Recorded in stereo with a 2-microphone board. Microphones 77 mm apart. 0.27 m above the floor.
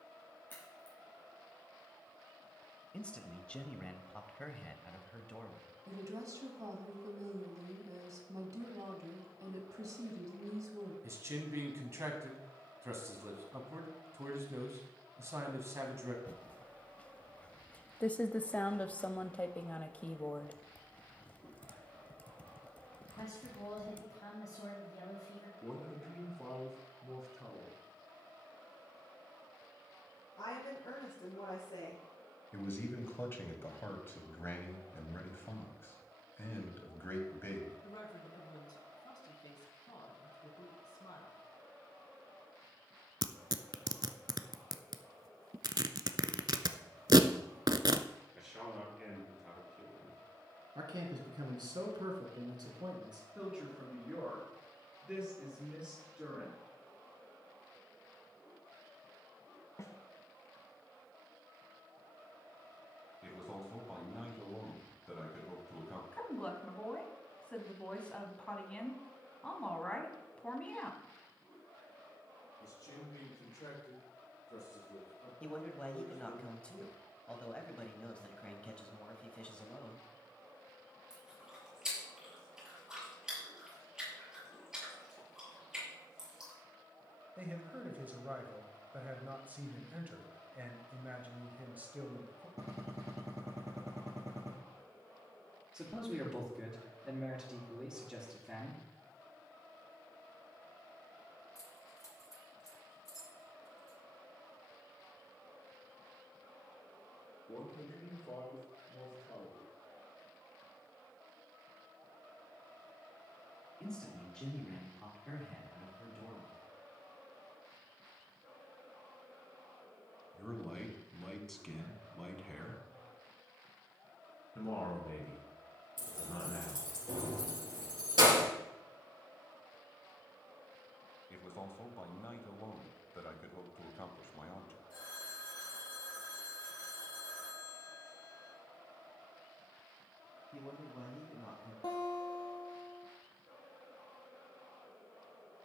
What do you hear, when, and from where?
0.5 s a crack: 25° left (ahead or behind), 3.5 m
2.9 s a man speaking: 15° left (ahead or behind), 0.9 m
5.9 s a woman speaking: 45° right (ahead or behind), 1.9 m
11.0 s a man speaking: 35° right (ahead or behind), 2.0 m
16.3 s typing on a keyboard: 20° left (ahead or behind), 0.6 m
23.1 s a woman speaking: 50° left (ahead or behind), 2 m
25.6 s a man speaking: 5° left (ahead or behind), 2.5 m
30.4 s a woman speaking: 75° left (ahead or behind), 4.5 m
32.5 s a man speaking: 30° left (ahead or behind), 1.8 m
37.8 s a woman speaking: 60° left (ahead or behind), 3 m
43.2 s tearing paper: 65° right (ahead or behind), 0.7 m
48.3 s a man speaking: 5° right (ahead or behind), 4 m
50.8 s a man speaking: 70° right (ahead or behind), 3 m
53.4 s a woman speaking: 10° right (ahead or behind), 7 m
59.8 s a snare drum: 45° left (ahead or behind), 1.1 m
63.2 s a man speaking: centre (ahead or behind), 1.7 m
66.1 s a woman speaking: 15° left (ahead or behind), 2 m
72.6 s a man speaking: 60° left (ahead or behind), 6.5 m
75.4 s a man speaking: 15° left (ahead or behind), 1.4 m
81.1 s chewing: 10° right (ahead or behind), 6 m
87.4 s a man speaking: 20° right (ahead or behind), 1.6 m
92.6 s a gunshot: 50° right (ahead or behind), 3 m
95.7 s a man speaking: 5° right (ahead or behind), 4 m
101.5 s keys jangling: 45° left (ahead or behind), 5 m
107.5 s a man speaking: 35° left (ahead or behind), 5 m
113.8 s a man speaking: 10° left (ahead or behind), 6.5 m
120.3 s a man speaking: 5° left (ahead or behind), 2.5 m
124.5 s a man speaking: 40° left (ahead or behind), 3.5 m
126.0 s keys jangling: 80° right, 4 m
131.3 s a man speaking: 30° left (ahead or behind), 1.3 m
134.9 s a phone ringing: 75° left (ahead or behind), 4.5 m
140.5 s a man speaking: 20° left (ahead or behind), 1.8 m
141.8 s a guitar: 65° left (ahead or behind), 2.5 m